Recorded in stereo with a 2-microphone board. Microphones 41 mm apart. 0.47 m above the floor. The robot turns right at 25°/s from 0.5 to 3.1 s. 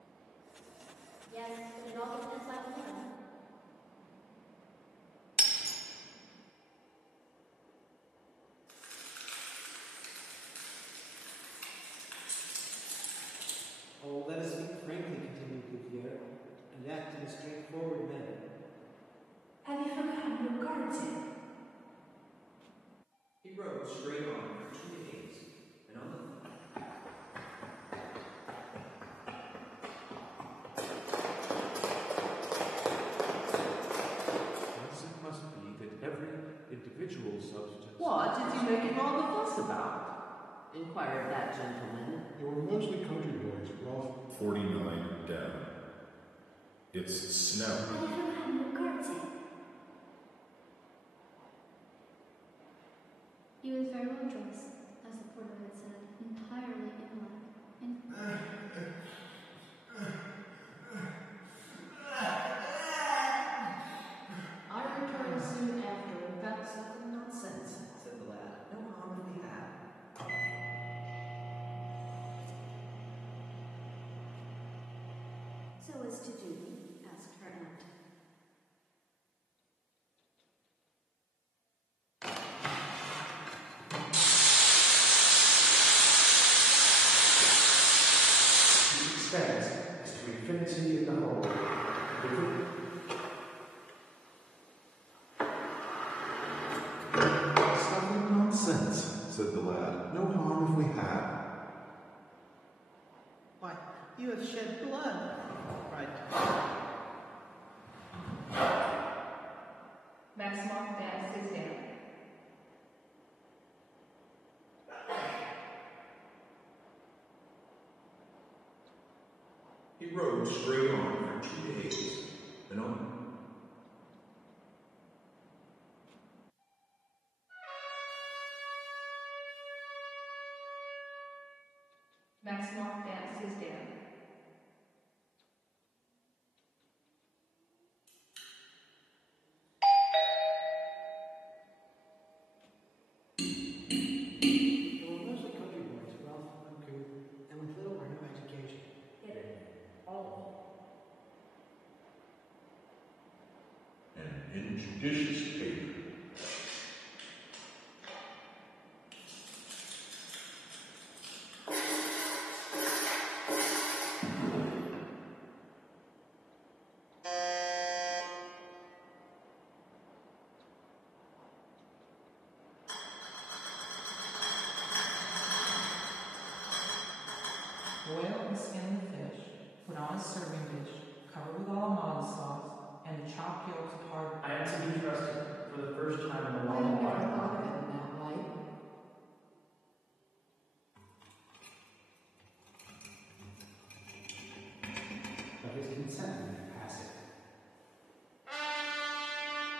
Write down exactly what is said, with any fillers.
Oh, let us speak frankly, continued Gouthier, and act in a straightforward manner. Have you forgotten your guardian? He rode straight on for two days, and on the Thus it must be that every individual substance... What is he making all the fuss about? Inquired that gentleman. They were mostly country boys, Ralph. forty-nine down. It's snow. I don't have no guardian. He was very well dressed, as the porter had said, entirely in black. And I returned soon after and found something nonsense, said the lad. No harm to be had. So as to duty? Asked her aunt. Extends to infinity in the whole. Something nonsense, said the lad. No harm if we have. Why, you have shed blood, cried Maximoff danced his hair. He rode straight on for two days, and on. Maximoff danced his dance. Injudicious paper. Boil and skin the fish, put on a serving dish, cover with Allemande sauce, and the chopped yolks of hard. I am to be trusted for the first time in a long while. I never thought of it in that light. But his consent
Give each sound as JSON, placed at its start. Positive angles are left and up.
{"t": 1.3, "sound": "a woman speaking", "azimuth_deg": -85, "distance_m": 1.8}
{"t": 5.4, "sound": "breaking glass", "side_deg": -25, "distance_m": 0.6}
{"t": 8.7, "sound": "a crack", "side_deg": 35, "distance_m": 1.3}
{"t": 12.3, "sound": "keys jangling", "side_deg": -45, "distance_m": 1.0}
{"t": 14.0, "sound": "a man speaking", "side_deg": 0, "distance_m": 0.8}
{"t": 19.6, "sound": "a woman speaking", "side_deg": 0, "distance_m": 1.6}
{"t": 23.4, "sound": "a man speaking", "side_deg": -10, "distance_m": 1.5}
{"t": 26.4, "sound": "running footsteps", "side_deg": 30, "distance_m": 2.5}
{"t": 30.8, "sound": "running footsteps", "side_deg": -70, "distance_m": 1.7}
{"t": 34.8, "sound": "a man speaking", "side_deg": 0, "distance_m": 0.8}
{"t": 38.0, "sound": "a woman speaking", "side_deg": 20, "distance_m": 0.7}
{"t": 42.4, "sound": "a man speaking", "side_deg": -10, "distance_m": 1.0}
{"t": 44.3, "sound": "a man speaking", "side_deg": -50, "distance_m": 1.1}
{"t": 47.9, "sound": "a woman speaking", "side_deg": 25, "distance_m": 1.3}
{"t": 53.6, "sound": "a woman speaking", "side_deg": 15, "distance_m": 0.7}
{"t": 58.1, "sound": "crying", "side_deg": -45, "distance_m": 2.5}
{"t": 64.7, "sound": "a woman speaking", "side_deg": 10, "distance_m": 1.1}
{"t": 66.6, "sound": "a man speaking", "side_deg": -25, "distance_m": 1.6}
{"t": 70.2, "sound": "a microwave", "side_deg": 25, "distance_m": 0.7}
{"t": 75.8, "sound": "a woman speaking", "side_deg": 30, "distance_m": 0.8}
{"t": 82.2, "sound": "a drawer", "side_deg": 10, "distance_m": 0.8}
{"t": 84.1, "sound": "frying", "side_deg": -15, "distance_m": 2.5}
{"t": 88.9, "sound": "a man speaking", "side_deg": 30, "distance_m": 2.0}
{"t": 91.4, "sound": "a sliding door", "side_deg": 30, "distance_m": 0.6}
{"t": 97.7, "sound": "a man speaking", "side_deg": 35, "distance_m": 0.8}
{"t": 103.6, "sound": "a man speaking", "side_deg": -30, "distance_m": 0.8}
{"t": 105.2, "sound": "a zipper", "side_deg": 55, "distance_m": 2.5}
{"t": 110.3, "sound": "a woman speaking", "side_deg": -45, "distance_m": 2.0}
{"t": 114.9, "sound": "a sneeze", "side_deg": 55, "distance_m": 1.2}
{"t": 120.0, "sound": "a man speaking", "side_deg": 50, "distance_m": 1.4}
{"t": 121.9, "sound": "a cowbell", "side_deg": -5, "distance_m": 1.6}
{"t": 127.5, "sound": "a trumpet", "side_deg": 15, "distance_m": 1.6}
{"t": 132.4, "sound": "a woman speaking", "side_deg": 10, "distance_m": 2.0}
{"t": 138.1, "sound": "a camera shutter", "side_deg": 10, "distance_m": 1.6}
{"t": 139.8, "sound": "a doorbell", "side_deg": -15, "distance_m": 1.1}
{"t": 143.4, "sound": "tapping", "side_deg": 0, "distance_m": 1.4}
{"t": 145.0, "sound": "a man speaking", "side_deg": 30, "distance_m": 1.0}
{"t": 149.2, "sound": "a woman speaking", "side_deg": -30, "distance_m": 1.0}
{"t": 154.2, "sound": "a man speaking", "side_deg": 55, "distance_m": 1.5}
{"t": 156.3, "sound": "crushing", "side_deg": -35, "distance_m": 2.0}
{"t": 159.1, "sound": "keys jangling", "side_deg": -10, "distance_m": 1.7}
{"t": 161.7, "sound": "writing", "side_deg": 50, "distance_m": 1.7}
{"t": 164.2, "sound": "a drawer", "side_deg": 85, "distance_m": 0.9}
{"t": 167.2, "sound": "a buzzer", "side_deg": -30, "distance_m": 0.7}
{"t": 172.9, "sound": "a rattle", "side_deg": 75, "distance_m": 1.3}
{"t": 178.1, "sound": "a woman speaking", "side_deg": 0, "distance_m": 2.0}
{"t": 184.4, "sound": "a man speaking", "side_deg": -15, "distance_m": 2.0}
{"t": 186.6, "sound": "a woman speaking", "side_deg": 0, "distance_m": 1.4}
{"t": 191.0, "sound": "a rattle", "side_deg": 40, "distance_m": 0.6}
{"t": 195.6, "sound": "a man speaking", "side_deg": -50, "distance_m": 1.4}
{"t": 198.5, "sound": "a trumpet", "side_deg": 10, "distance_m": 1.2}